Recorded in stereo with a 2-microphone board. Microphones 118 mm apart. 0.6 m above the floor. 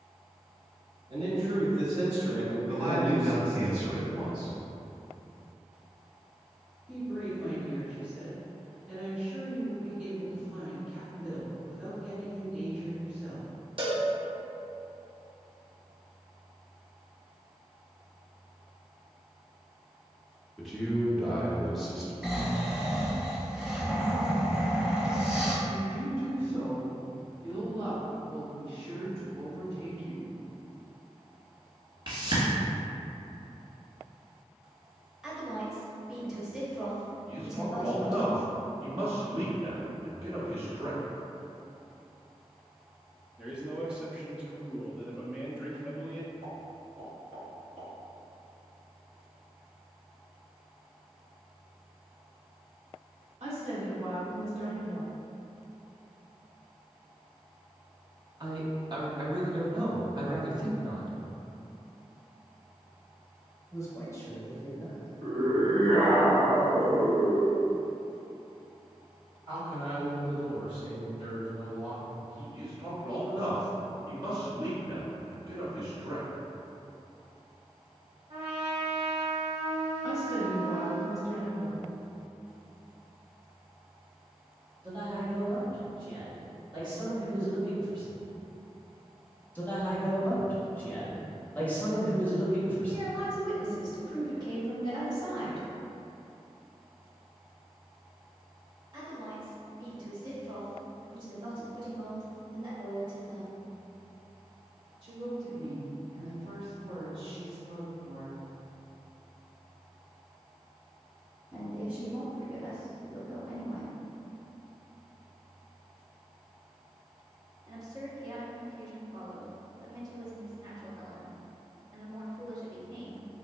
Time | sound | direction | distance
1.1 | a man speaking | 60° right (ahead or behind) | 1.9 m
2.7 | a man speaking | 45° right (ahead or behind) | 1.9 m
6.9 | a woman speaking | 10° right (ahead or behind) | 1.3 m
13.8 | a cowbell | 50° right (ahead or behind) | 0.6 m
20.6 | a man speaking | centre (ahead or behind) | 0.8 m
22.2 | snoring | 5° right (ahead or behind) | 0.5 m
25.7 | a woman speaking | 55° right (ahead or behind) | 1.5 m
32.1 | a whoosh | 45° right (ahead or behind) | 1.4 m
35.2 | a woman speaking | 5° right (ahead or behind) | 0.9 m
37.3 | a man speaking | 60° right (ahead or behind) | 1.3 m
43.4 | a man speaking | 10° right (ahead or behind) | 0.5 m
46.4 | a pop | 70° right (ahead or behind) | 1.5 m
53.4 | a woman speaking | 75° right (ahead or behind) | 1.9 m
58.4 | a man speaking | 40° right (ahead or behind) | 0.7 m
63.7 | a man speaking | 25° left (ahead or behind) | 0.8 m
65.2 | a scream | 55° right (ahead or behind) | 1.7 m
69.5 | a man speaking | 50° right (ahead or behind) | 2.0 m
72.5 | a man speaking | 40° right (ahead or behind) | 1.5 m
78.3 | a trumpet | 85° right | 1.7 m
80.0 | a woman speaking | 25° left (ahead or behind) | 0.7 m
84.8 | a man speaking | 40° right (ahead or behind) | 1.7 m
89.5 | a man speaking | 15° left (ahead or behind) | 1.0 m
92.9 | a woman speaking | 35° right (ahead or behind) | 1.4 m
98.9 | a woman speaking | 40° right (ahead or behind) | 0.8 m
105.0 | a woman speaking | 50° right (ahead or behind) | 1.9 m
111.5 | a woman speaking | 15° right (ahead or behind) | 1.3 m
117.7 | a woman speaking | 35° right (ahead or behind) | 0.8 m